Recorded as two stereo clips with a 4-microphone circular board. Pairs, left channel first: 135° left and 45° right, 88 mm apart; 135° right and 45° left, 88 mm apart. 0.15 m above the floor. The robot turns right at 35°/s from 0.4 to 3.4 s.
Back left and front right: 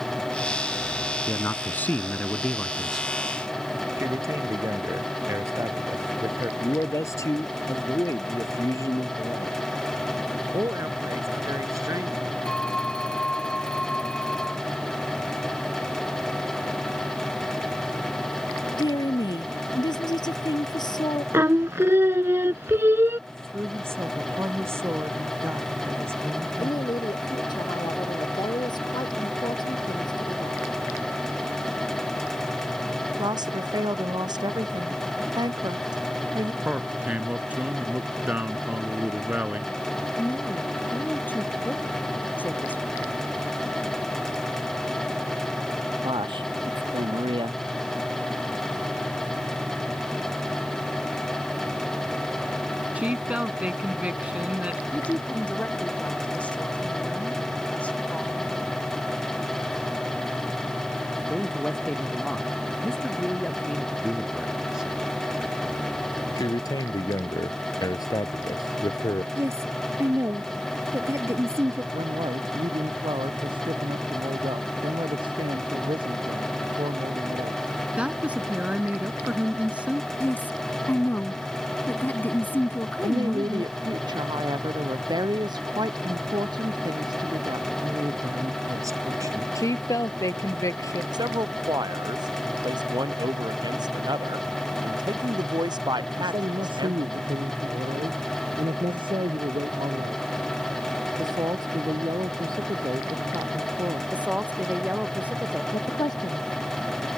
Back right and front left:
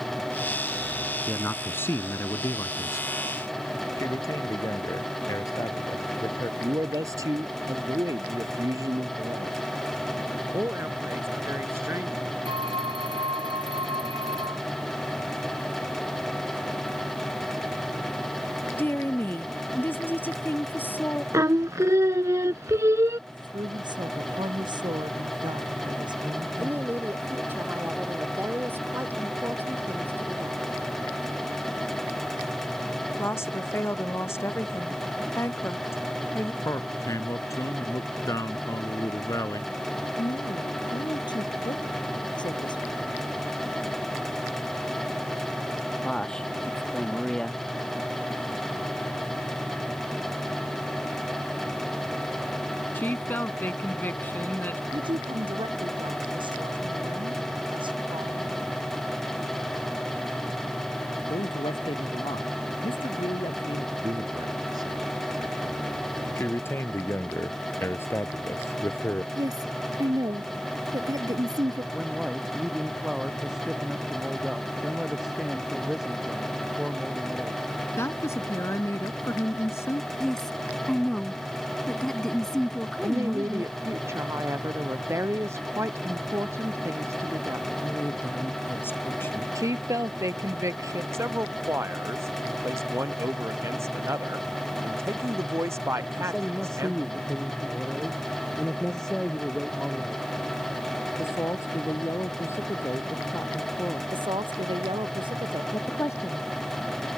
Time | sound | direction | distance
1.3 | a man speaking | 165° left | ?
4.0 | a man speaking | 95° right | ?
6.6 | a man speaking | 90° left | ?
10.5 | a woman speaking | 10° right | ?
12.4 | a phone ringing | 55° left | ?
18.8 | a woman speaking | 160° left | ?
21.3 | singing | 5° left | ?
23.3 | a woman speaking | 15° left | ?
26.6 | a woman speaking | 110° left | ?
33.2 | a woman speaking | 75° right | ?
36.6 | a man speaking | 110° right | ?
40.2 | a woman speaking | 160° right | ?
46.0 | a man speaking | 55° right | ?
53.0 | a woman speaking | 100° right | ?
54.9 | a woman speaking | 60° left | ?
61.3 | a man speaking | 145° right | ?
64.0 | a man speaking | 35° left | ?
66.4 | a man speaking | 165° left | ?
69.3 | a woman speaking | 10° left | ?
71.9 | a man speaking | 40° right | ?
78.0 | a woman speaking | 110° right | ?
80.2 | a woman speaking | 150° left | ?
83.0 | a woman speaking | 15° right | ?
87.8 | a woman speaking | 80° right | ?
89.5 | a woman speaking | 90° left | ?
91.1 | a man speaking | 15° right | ?
96.2 | a man speaking | 50° right | ?
101.2 | a woman speaking | 80° right | ?
104.1 | a woman speaking | 30° left | ?
105.7 | a woman speaking | 170° left | ?